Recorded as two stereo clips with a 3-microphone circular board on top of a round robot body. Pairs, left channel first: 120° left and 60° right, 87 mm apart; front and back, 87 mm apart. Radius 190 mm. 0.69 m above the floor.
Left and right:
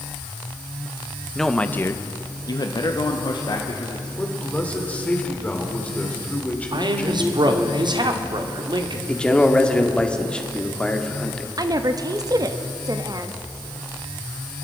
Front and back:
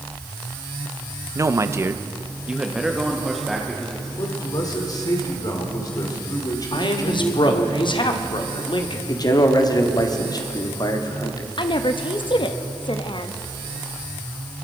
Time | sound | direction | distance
1.4 | a man speaking | 150° right | 1.2 m
4.2 | a man speaking | 45° left | 3 m
6.7 | a man speaking | 25° right | 2 m
9.1 | a man speaking | 40° left | 2 m
11.6 | a woman speaking | 15° right | 1.2 m